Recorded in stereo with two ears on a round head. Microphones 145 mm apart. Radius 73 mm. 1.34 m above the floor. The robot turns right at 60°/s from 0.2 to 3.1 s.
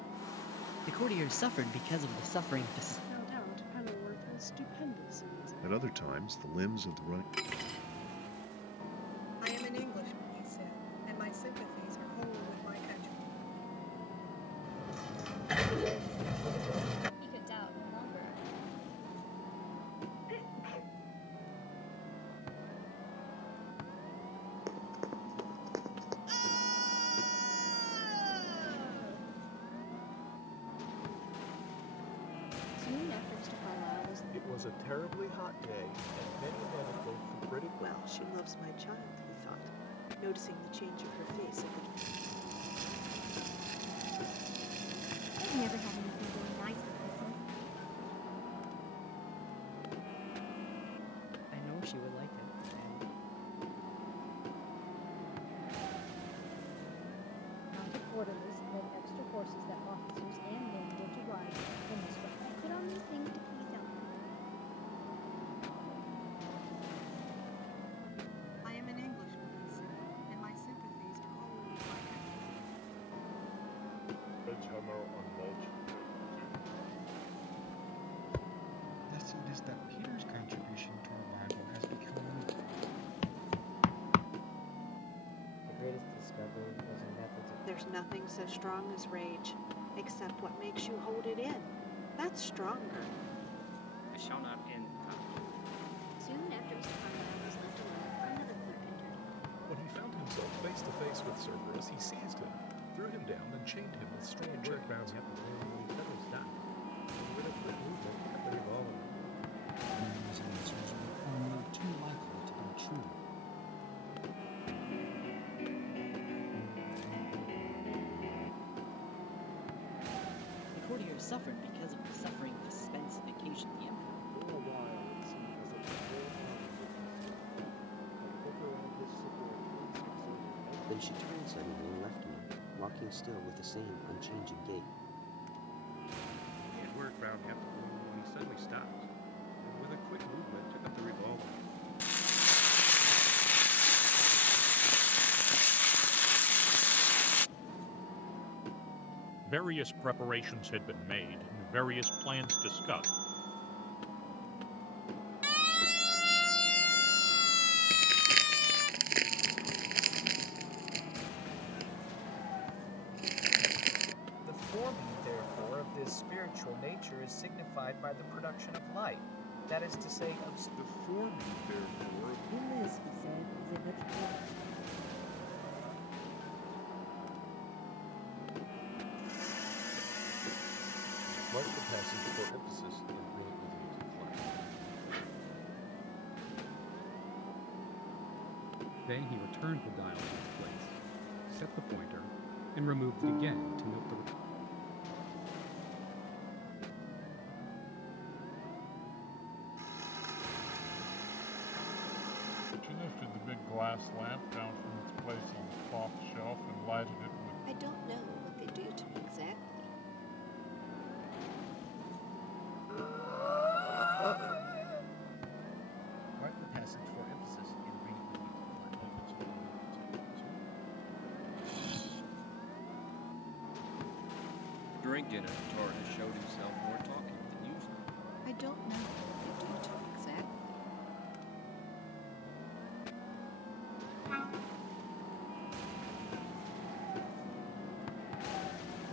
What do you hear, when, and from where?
0.9 s a man speaking: 60° left; by 3.0 s 170° right
3.1 s a woman speaking: 75° left (ahead or behind); by 5.5 s 70° left (ahead or behind)
5.6 s a man speaking: 70° right (ahead or behind)
7.3 s cutlery clinking: centre (ahead or behind)
9.4 s a woman speaking: 60° left (ahead or behind)
14.6 s a sliding door: 5° right (ahead or behind)
17.2 s a woman speaking: 35° left (ahead or behind)
20.3 s a sneeze: 80° left
24.7 s running footsteps: 20° right (ahead or behind)
26.3 s a scream: 45° right (ahead or behind)
32.8 s a woman speaking: 25° left (ahead or behind)
34.3 s a woman speaking: 15° left (ahead or behind)
37.8 s a woman speaking: 65° left (ahead or behind)
42.0 s crumpling: 55° right (ahead or behind)
45.4 s a woman speaking: 10° left (ahead or behind)
51.5 s a man speaking: 65° left (ahead or behind)
57.7 s a woman speaking: 25° left (ahead or behind)
62.4 s a woman speaking: 45° left (ahead or behind)
68.6 s a woman speaking: 5° left (ahead or behind)
74.5 s hammering: 10° left (ahead or behind)
79.1 s a man speaking: 60° right (ahead or behind)
81.5 s running footsteps: 55° right (ahead or behind); by 82.9 s 65° right (ahead or behind)
83.2 s knocking: 45° left (ahead or behind)
85.7 s a man speaking: 30° left (ahead or behind)
87.7 s a woman speaking: 5° left (ahead or behind)
94.1 s a man speaking: 80° left
96.2 s a woman speaking: 80° left
99.7 s a man speaking: 70° right (ahead or behind)
104.4 s a man speaking: 75° left (ahead or behind)
109.9 s a man speaking: 35° right (ahead or behind)
114.7 s a piano: 40° left (ahead or behind)
120.8 s a man speaking: 35° left (ahead or behind)
124.3 s a man speaking: 55° right (ahead or behind)
130.9 s a man speaking: 30° right (ahead or behind)
136.7 s a man speaking: 75° right (ahead or behind)
142.0 s frying: 10° left (ahead or behind)
149.4 s a man speaking: 5° right (ahead or behind)
152.0 s a buzzer: 55° right (ahead or behind)
155.4 s a siren: 10° right (ahead or behind); by 158.9 s 85° left
157.9 s crumpling: 60° right (ahead or behind)
164.5 s a man speaking: 15° left (ahead or behind)
170.8 s a man speaking: 85° left
172.5 s a woman speaking: 50° right (ahead or behind)
179.2 s a blender: 15° left (ahead or behind)
181.5 s a man speaking: 30° right (ahead or behind)
185.0 s a whoosh: 85° right
189.1 s a man speaking: 75° right (ahead or behind)
193.2 s a piano: 25° right (ahead or behind)
199.8 s sawing: 20° right (ahead or behind)
202.8 s a man speaking: 10° left (ahead or behind)
207.7 s a woman speaking: 45° right (ahead or behind)
212.9 s breathing: 15° left (ahead or behind)
216.4 s a man speaking: 60° right (ahead or behind)
219.0 s tearing paper: 35° right (ahead or behind)
225.0 s a man speaking: 65° left (ahead or behind)
228.4 s a woman speaking: 85° left
234.3 s a trumpet: 5° right (ahead or behind)